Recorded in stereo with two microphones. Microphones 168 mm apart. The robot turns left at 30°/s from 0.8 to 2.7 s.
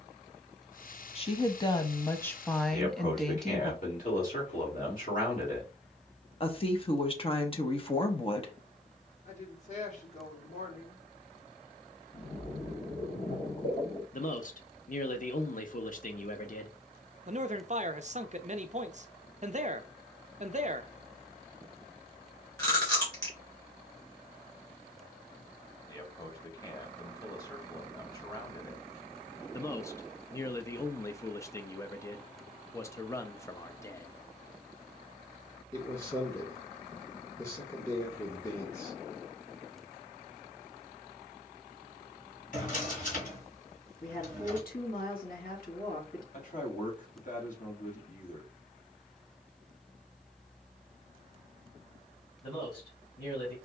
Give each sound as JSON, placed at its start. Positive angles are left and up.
{"t": 1.1, "sound": "a woman speaking", "azimuth_deg": 50, "distance_m": 0.9}
{"t": 2.7, "sound": "a man speaking", "side_deg": 50, "distance_m": 2.5}
{"t": 6.4, "sound": "a woman speaking", "side_deg": 35, "distance_m": 0.9}
{"t": 9.2, "sound": "a woman speaking", "side_deg": 45, "distance_m": 2.0}
{"t": 12.1, "sound": "a splash", "side_deg": 40, "distance_m": 1.0}
{"t": 14.1, "sound": "a man speaking", "side_deg": 55, "distance_m": 0.9}
{"t": 17.3, "sound": "a man speaking", "side_deg": -45, "distance_m": 0.5}
{"t": 22.6, "sound": "chewing", "side_deg": 25, "distance_m": 3.5}
{"t": 25.9, "sound": "a man speaking", "side_deg": 20, "distance_m": 1.5}
{"t": 29.5, "sound": "a man speaking", "side_deg": 15, "distance_m": 0.6}
{"t": 35.7, "sound": "a man speaking", "side_deg": 15, "distance_m": 1.0}
{"t": 42.5, "sound": "a drawer", "side_deg": 50, "distance_m": 2.0}
{"t": 44.0, "sound": "a woman speaking", "side_deg": 60, "distance_m": 2.5}
{"t": 46.3, "sound": "a man speaking", "side_deg": 50, "distance_m": 1.9}
{"t": 52.4, "sound": "a man speaking", "side_deg": 30, "distance_m": 3.0}